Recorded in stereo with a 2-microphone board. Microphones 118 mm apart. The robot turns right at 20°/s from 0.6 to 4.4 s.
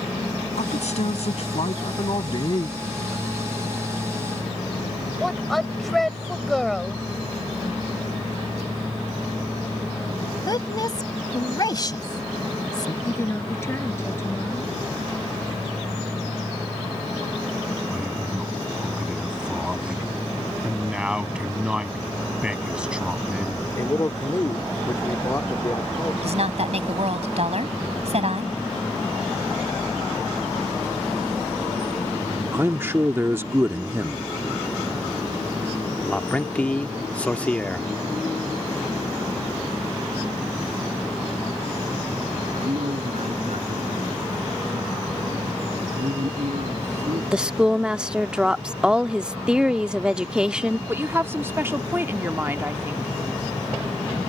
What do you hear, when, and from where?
0.6 s a man speaking: 100° left; by 2.8 s 145° left
5.2 s a woman speaking: centre (ahead or behind)
10.5 s a woman speaking: 35° left (ahead or behind)
13.0 s a woman speaking: 20° left (ahead or behind)
17.9 s a man speaking: 10° right (ahead or behind)
23.8 s a man speaking: 25° left (ahead or behind)
26.2 s a woman speaking: 65° right (ahead or behind)
32.5 s a man speaking: 20° right (ahead or behind)
36.0 s a man speaking: 10° left (ahead or behind)
42.5 s a man speaking: 80° right
47.3 s a woman speaking: 10° right (ahead or behind)
50.9 s a woman speaking: 20° right (ahead or behind)